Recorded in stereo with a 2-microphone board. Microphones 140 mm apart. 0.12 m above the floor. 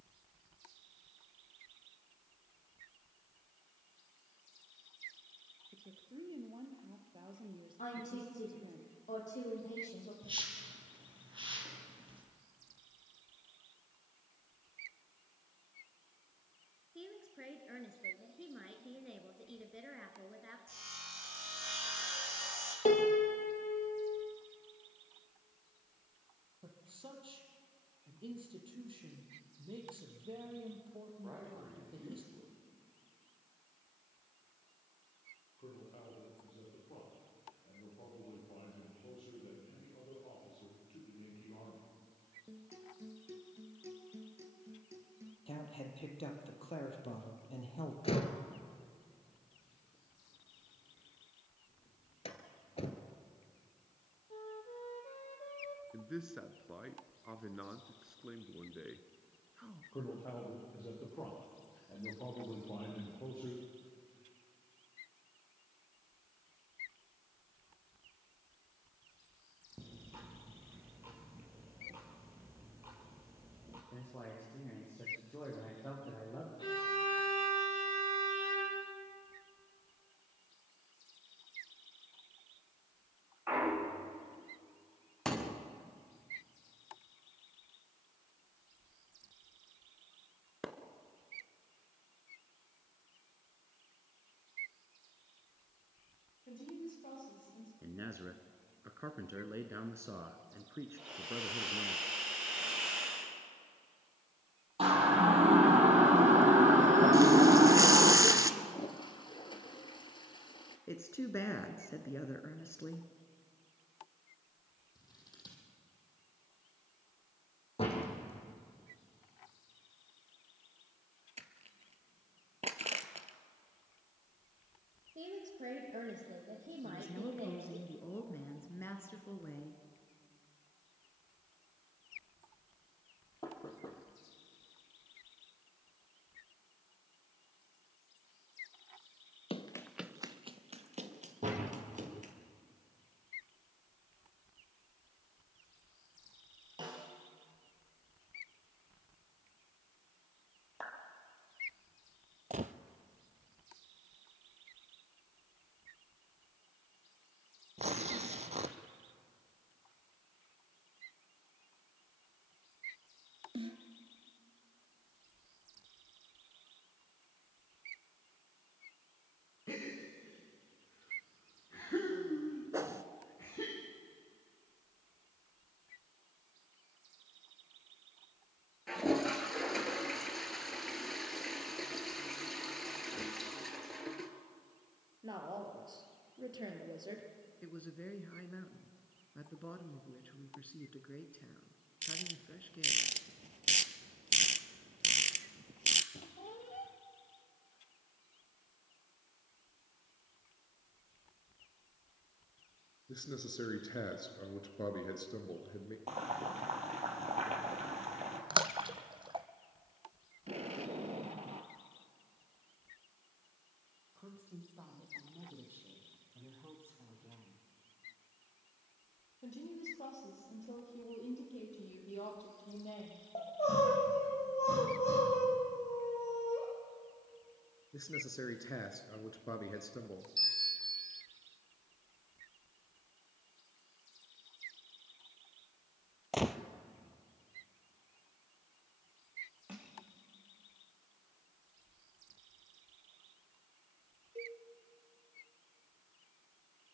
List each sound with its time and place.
5.7 s a woman speaking: 40° right (ahead or behind), 2 m
7.8 s a woman speaking: 70° left (ahead or behind), 4.5 m
10.2 s a whoosh: 40° right (ahead or behind), 3.5 m
16.9 s a woman speaking: 5° right (ahead or behind), 1.7 m
20.7 s sawing: 20° right (ahead or behind), 5 m
22.9 s a piano: 70° left (ahead or behind), 2 m
26.6 s a man speaking: 40° right (ahead or behind), 4 m
31.2 s a man speaking: 20° right (ahead or behind), 6 m
35.6 s a man speaking: 50° left (ahead or behind), 10 m
42.5 s a guitar: 20° right (ahead or behind), 2 m
45.5 s a man speaking: 50° left (ahead or behind), 3.5 m
48.0 s a door slam: 50° left (ahead or behind), 1.6 m
54.3 s a flute: 60° left (ahead or behind), 1.8 m
55.9 s a man speaking: 5° right (ahead or behind), 1.1 m
59.9 s a man speaking: 30° left (ahead or behind), 4.5 m
69.8 s ticking: 20° right (ahead or behind), 3.5 m
73.9 s a man speaking: 15° left (ahead or behind), 4 m
76.6 s a violin: 35° left (ahead or behind), 8.5 m
83.5 s a clunk: 15° right (ahead or behind), 5.5 m
85.2 s a thud: 5° left (ahead or behind), 5 m
90.6 s a splash: centre (ahead or behind), 1.3 m
96.5 s a woman speaking: 80° left, 7.5 m
97.8 s a man speaking: 20° right (ahead or behind), 1.2 m
101.0 s a hiss: 10° right (ahead or behind), 8 m
104.8 s a siren: 45° right (ahead or behind), 4 m; by 108.1 s 70° right (ahead or behind), 4.5 m
107.1 s a running tap: 25° right (ahead or behind), 0.8 m
108.6 s a toilet flushing: 40° left (ahead or behind), 1.2 m
110.9 s a woman speaking: 20° left (ahead or behind), 1.3 m
115.0 s scissors: 30° left (ahead or behind), 4 m
117.8 s a door slam: 45° left (ahead or behind), 4 m
121.4 s crushing: 55° right (ahead or behind), 1.0 m
125.2 s a woman speaking: 70° right (ahead or behind), 4.5 m
126.8 s a woman speaking: 20° left (ahead or behind), 1.8 m
133.4 s knocking: 25° left (ahead or behind), 2.5 m
139.5 s running footsteps: 45° left (ahead or behind), 0.9 m; by 142.3 s 70° right (ahead or behind), 3.5 m
141.4 s a door slam: 65° right (ahead or behind), 4.5 m
146.8 s a snare drum: 35° right (ahead or behind), 3 m
150.8 s a clap: 5° left (ahead or behind), 3 m
152.5 s a gunshot: 75° right (ahead or behind), 0.7 m
157.8 s tearing paper: 60° right (ahead or behind), 1.0 m
163.6 s a snare drum: 40° right (ahead or behind), 1.3 m
169.7 s a gasp: 25° left (ahead or behind), 5.5 m
172.7 s a whoosh: 20° right (ahead or behind), 0.9 m
178.9 s a toilet flushing: centre (ahead or behind), 2 m
185.2 s a woman speaking: 30° right (ahead or behind), 2.5 m
187.6 s a man speaking: 10° left (ahead or behind), 1.4 m
192.0 s a rattle: 65° right (ahead or behind), 0.5 m
196.1 s a squeak: 70° left (ahead or behind), 1.6 m
203.1 s a man speaking: 30° left (ahead or behind), 1.9 m
206.1 s boiling: 60° right (ahead or behind), 3 m
208.5 s a splash: 40° right (ahead or behind), 0.9 m
210.5 s an explosion: 55° right (ahead or behind), 1.1 m
214.2 s a woman speaking: 15° right (ahead or behind), 4 m
219.4 s a woman speaking: 60° left (ahead or behind), 4.5 m
223.3 s crying: 55° left (ahead or behind), 5.5 m
227.9 s a man speaking: 25° left (ahead or behind), 1.6 m
230.4 s a bell: 5° left (ahead or behind), 1.6 m
236.3 s a gunshot: centre (ahead or behind), 0.9 m
239.7 s crushing: 10° right (ahead or behind), 4.5 m
244.3 s a cowbell: 50° right (ahead or behind), 3 m